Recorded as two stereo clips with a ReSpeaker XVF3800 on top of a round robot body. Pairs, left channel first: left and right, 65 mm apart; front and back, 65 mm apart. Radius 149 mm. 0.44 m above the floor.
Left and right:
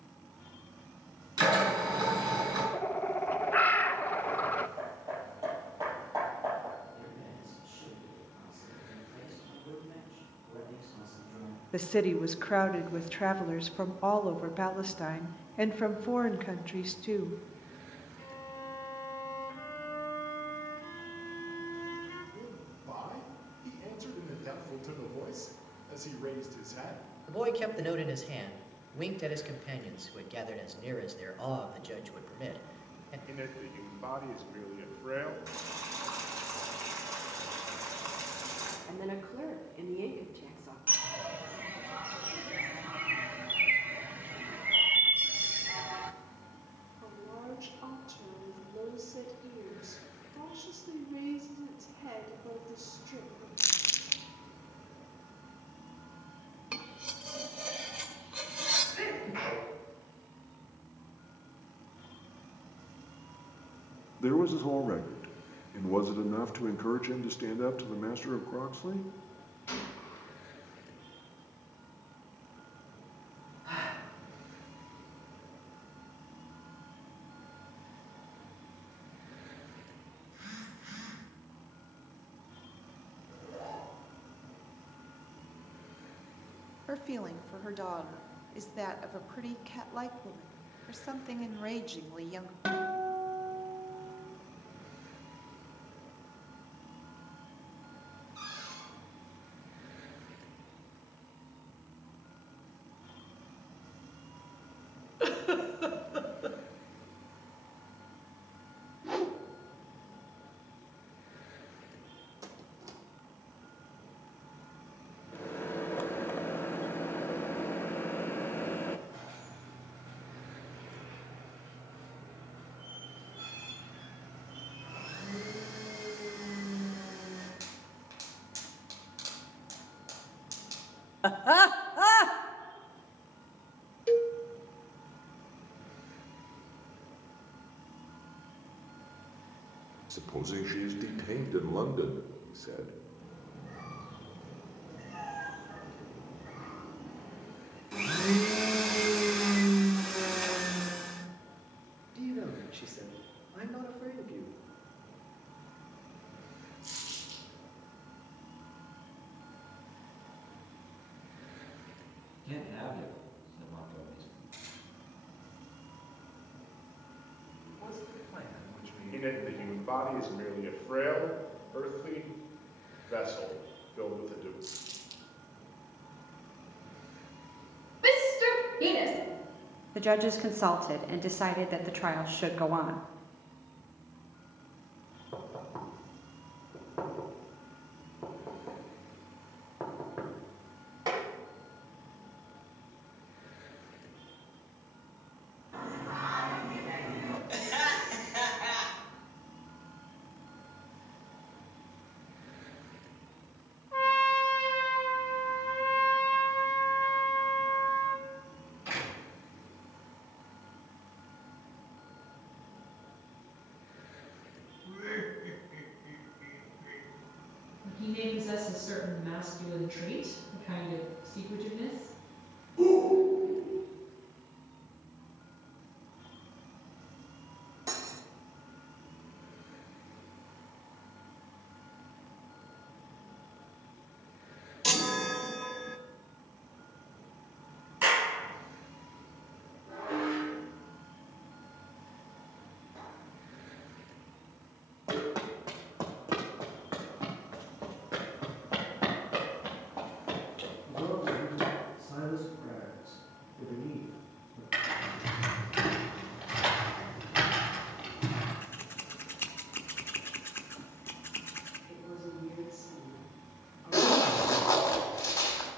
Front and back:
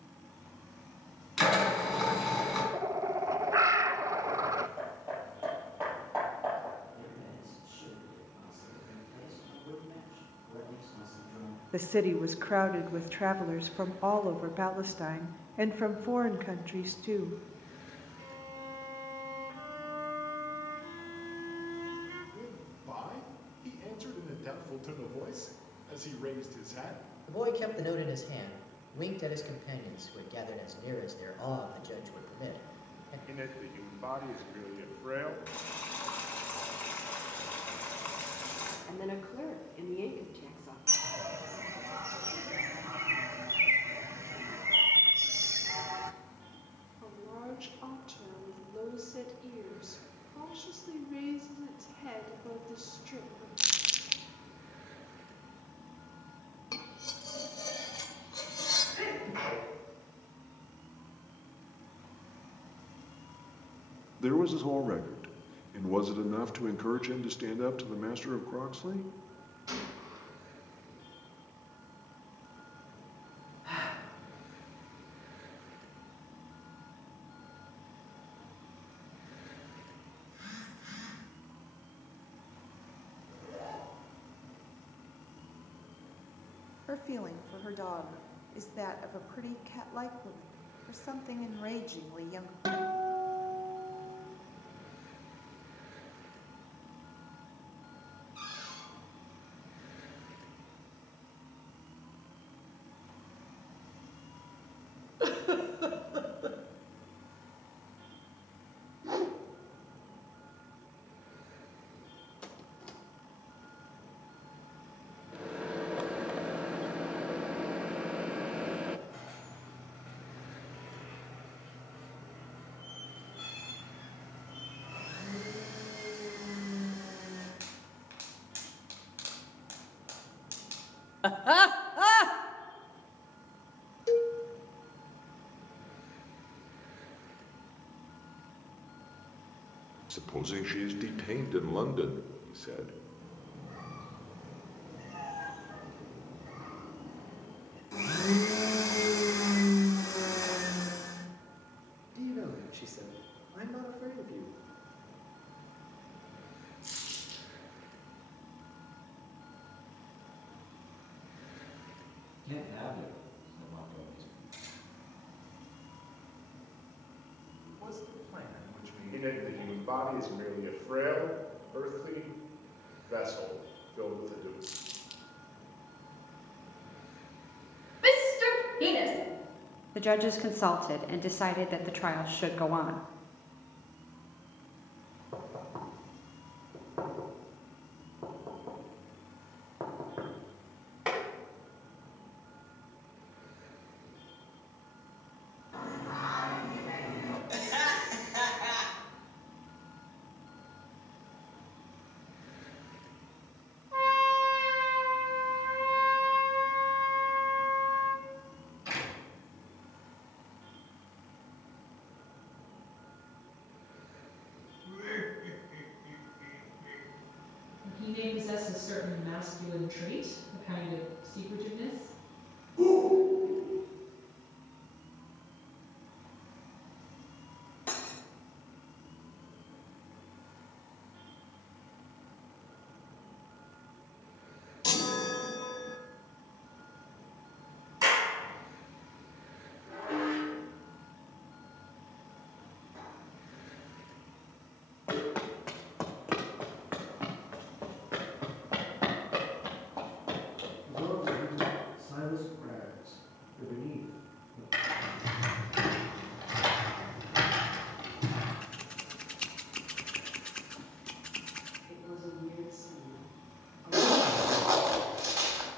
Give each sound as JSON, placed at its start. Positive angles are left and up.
{"t": 1.4, "sound": "a drill", "azimuth_deg": -95, "distance_m": 4.5}
{"t": 2.7, "sound": "a bird", "azimuth_deg": 150, "distance_m": 0.5}
{"t": 4.8, "sound": "hammering", "azimuth_deg": -125, "distance_m": 5.0}
{"t": 6.9, "sound": "a man speaking", "azimuth_deg": -150, "distance_m": 4.5}
{"t": 11.7, "sound": "a woman speaking", "azimuth_deg": 150, "distance_m": 0.8}
{"t": 18.2, "sound": "a violin", "azimuth_deg": 140, "distance_m": 1.1}
{"t": 22.3, "sound": "a man speaking", "azimuth_deg": -105, "distance_m": 2.5}
{"t": 27.3, "sound": "a man speaking", "azimuth_deg": -10, "distance_m": 1.6}
{"t": 33.3, "sound": "a man speaking", "azimuth_deg": -145, "distance_m": 1.5}
{"t": 35.5, "sound": "boiling", "azimuth_deg": -65, "distance_m": 2.5}
{"t": 38.9, "sound": "a woman speaking", "azimuth_deg": -60, "distance_m": 1.5}
{"t": 40.9, "sound": "a bird", "azimuth_deg": -145, "distance_m": 0.7}
{"t": 47.0, "sound": "a woman speaking", "azimuth_deg": -100, "distance_m": 1.4}
{"t": 53.6, "sound": "crumpling", "azimuth_deg": 110, "distance_m": 0.6}
{"t": 56.7, "sound": "cutlery clinking", "azimuth_deg": -15, "distance_m": 1.7}
{"t": 59.0, "sound": "a sneeze", "azimuth_deg": -155, "distance_m": 5.0}
{"t": 64.2, "sound": "a man speaking", "azimuth_deg": 105, "distance_m": 0.9}
{"t": 69.7, "sound": "a gunshot", "azimuth_deg": 145, "distance_m": 1.9}
{"t": 73.6, "sound": "a gasp", "azimuth_deg": -105, "distance_m": 5.5}
{"t": 80.2, "sound": "a phone buzzing", "azimuth_deg": -145, "distance_m": 4.5}
{"t": 83.3, "sound": "a zipper", "azimuth_deg": -135, "distance_m": 3.5}
{"t": 86.9, "sound": "a woman speaking", "azimuth_deg": 0, "distance_m": 1.1}
{"t": 92.7, "sound": "a guitar", "azimuth_deg": -165, "distance_m": 1.2}
{"t": 98.3, "sound": "a cupboard door", "azimuth_deg": -125, "distance_m": 6.0}
{"t": 105.2, "sound": "a giggle", "azimuth_deg": 175, "distance_m": 0.9}
{"t": 109.0, "sound": "a whoosh", "azimuth_deg": -175, "distance_m": 0.8}
{"t": 112.4, "sound": "a squeak", "azimuth_deg": -70, "distance_m": 1.3}
{"t": 115.3, "sound": "a microwave", "azimuth_deg": 115, "distance_m": 0.9}
{"t": 119.1, "sound": "a squeak", "azimuth_deg": -100, "distance_m": 5.0}
{"t": 124.9, "sound": "a blender", "azimuth_deg": -140, "distance_m": 5.5}
{"t": 127.6, "sound": "a pop", "azimuth_deg": -125, "distance_m": 2.5}
{"t": 131.2, "sound": "a scream", "azimuth_deg": 60, "distance_m": 0.8}
{"t": 134.1, "sound": "a cowbell", "azimuth_deg": 20, "distance_m": 1.0}
{"t": 140.1, "sound": "a man speaking", "azimuth_deg": -100, "distance_m": 1.3}
{"t": 143.2, "sound": "a squeak", "azimuth_deg": -170, "distance_m": 3.5}
{"t": 147.9, "sound": "a blender", "azimuth_deg": 5, "distance_m": 1.8}
{"t": 152.2, "sound": "a man speaking", "azimuth_deg": -160, "distance_m": 2.0}
{"t": 156.8, "sound": "crumpling", "azimuth_deg": -130, "distance_m": 5.5}
{"t": 162.4, "sound": "a man speaking", "azimuth_deg": -165, "distance_m": 4.0}
{"t": 164.5, "sound": "a camera shutter", "azimuth_deg": -145, "distance_m": 5.5}
{"t": 167.6, "sound": "a man speaking", "azimuth_deg": 155, "distance_m": 2.5}
{"t": 169.1, "sound": "a man speaking", "azimuth_deg": 160, "distance_m": 2.0}
{"t": 174.6, "sound": "crumpling", "azimuth_deg": -100, "distance_m": 1.8}
{"t": 178.0, "sound": "a shout", "azimuth_deg": -115, "distance_m": 6.0}
{"t": 179.9, "sound": "a woman speaking", "azimuth_deg": -50, "distance_m": 1.0}
{"t": 185.3, "sound": "knocking", "azimuth_deg": -160, "distance_m": 1.8}
{"t": 191.1, "sound": "tapping", "azimuth_deg": -105, "distance_m": 2.0}
{"t": 195.7, "sound": "singing", "azimuth_deg": -45, "distance_m": 1.6}
{"t": 197.5, "sound": "laughter", "azimuth_deg": -155, "distance_m": 3.5}
{"t": 203.9, "sound": "a trumpet", "azimuth_deg": 150, "distance_m": 1.8}
{"t": 208.8, "sound": "a door slam", "azimuth_deg": -145, "distance_m": 4.5}
{"t": 214.8, "sound": "laughter", "azimuth_deg": -130, "distance_m": 6.0}
{"t": 217.8, "sound": "a woman speaking", "azimuth_deg": -165, "distance_m": 4.0}
{"t": 222.8, "sound": "a shout", "azimuth_deg": -150, "distance_m": 4.0}
{"t": 227.9, "sound": "cutlery clinking", "azimuth_deg": -65, "distance_m": 0.9}
{"t": 234.8, "sound": "a chime", "azimuth_deg": 5, "distance_m": 0.6}
{"t": 238.0, "sound": "a clap", "azimuth_deg": -150, "distance_m": 5.5}
{"t": 239.9, "sound": "dishes clattering", "azimuth_deg": -135, "distance_m": 5.5}
{"t": 245.1, "sound": "footsteps", "azimuth_deg": -60, "distance_m": 1.6}
{"t": 250.8, "sound": "a man speaking", "azimuth_deg": -150, "distance_m": 5.5}
{"t": 254.7, "sound": "typing on a keyboard", "azimuth_deg": -160, "distance_m": 3.5}
{"t": 258.6, "sound": "scissors", "azimuth_deg": 65, "distance_m": 1.1}
{"t": 261.9, "sound": "a woman speaking", "azimuth_deg": -170, "distance_m": 3.0}
{"t": 263.9, "sound": "a zipper", "azimuth_deg": 135, "distance_m": 2.0}